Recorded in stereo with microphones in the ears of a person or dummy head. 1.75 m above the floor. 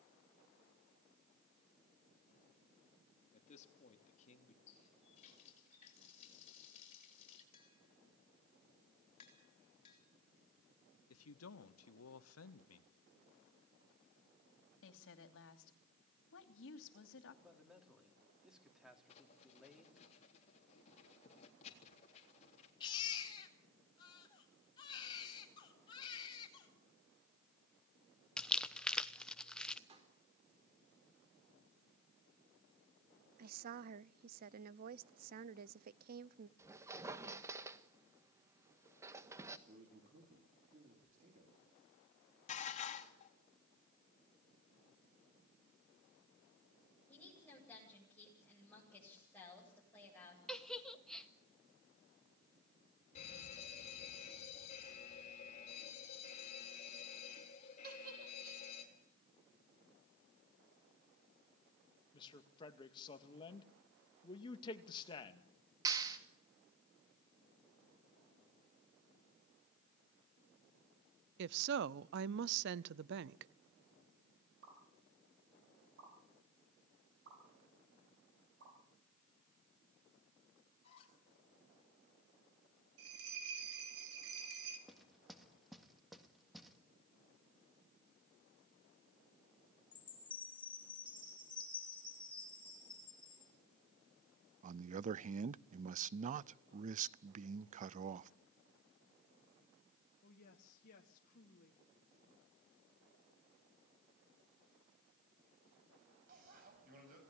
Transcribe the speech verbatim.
At this point, the king would... If you don't, you will offend me. They said at last. What use was it? Fundamentally, this catastrophe delayed. I saw her, he said in a voice that sounded as if it came from... He needs no dungeon keeps and monkish cells to play about in. Mister Frederick Sutherland, will you take the stand? If so, I must send to the bank. On the other hand, you must not risk being cut off. Oh yes, yes, truly. You want to do it?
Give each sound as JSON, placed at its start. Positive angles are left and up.
{"t": 3.3, "sound": "a man speaking", "side_deg": 40, "distance_m": 3.0}
{"t": 4.7, "sound": "a running tap", "side_deg": 35, "distance_m": 7.0}
{"t": 7.5, "sound": "tapping", "side_deg": 35, "distance_m": 6.5}
{"t": 11.1, "sound": "a man speaking", "side_deg": 90, "distance_m": 1.2}
{"t": 14.8, "sound": "a woman speaking", "side_deg": 70, "distance_m": 2.5}
{"t": 17.4, "sound": "a man speaking", "side_deg": -5, "distance_m": 3.0}
{"t": 19.1, "sound": "writing", "side_deg": 40, "distance_m": 3.5}
{"t": 22.8, "sound": "a baby crying", "side_deg": 30, "distance_m": 4.0}
{"t": 28.4, "sound": "crumpling", "side_deg": 5, "distance_m": 0.9}
{"t": 29.9, "sound": "a pop", "side_deg": -35, "distance_m": 4.5}
{"t": 33.4, "sound": "a woman speaking", "side_deg": -50, "distance_m": 0.7}
{"t": 36.6, "sound": "a squeak", "side_deg": -15, "distance_m": 1.4}
{"t": 39.7, "sound": "a man speaking", "side_deg": -45, "distance_m": 4.5}
{"t": 42.5, "sound": "dishes clattering", "side_deg": 40, "distance_m": 1.9}
{"t": 47.1, "sound": "a woman speaking", "side_deg": 10, "distance_m": 9.5}
{"t": 50.5, "sound": "a giggle", "side_deg": 5, "distance_m": 1.8}
{"t": 53.1, "sound": "an alarm", "side_deg": 40, "distance_m": 5.5}
{"t": 57.8, "sound": "a giggle", "side_deg": -50, "distance_m": 4.5}
{"t": 62.1, "sound": "a man speaking", "side_deg": 30, "distance_m": 2.0}
{"t": 65.8, "sound": "a clap", "side_deg": -20, "distance_m": 2.5}
{"t": 71.4, "sound": "a woman speaking", "side_deg": -65, "distance_m": 0.6}
{"t": 74.6, "sound": "a pop", "side_deg": -70, "distance_m": 7.5}
{"t": 80.8, "sound": "a squeak", "side_deg": 35, "distance_m": 4.0}
{"t": 83.0, "sound": "a bell", "side_deg": -75, "distance_m": 5.5}
{"t": 84.9, "sound": "knocking", "side_deg": 0, "distance_m": 1.8}
{"t": 89.9, "sound": "a chime", "side_deg": 25, "distance_m": 3.0}
{"t": 94.6, "sound": "a man speaking", "side_deg": -40, "distance_m": 0.5}
{"t": 100.2, "sound": "a woman speaking", "side_deg": 55, "distance_m": 2.0}
{"t": 106.3, "sound": "a bicycle bell", "side_deg": -50, "distance_m": 7.0}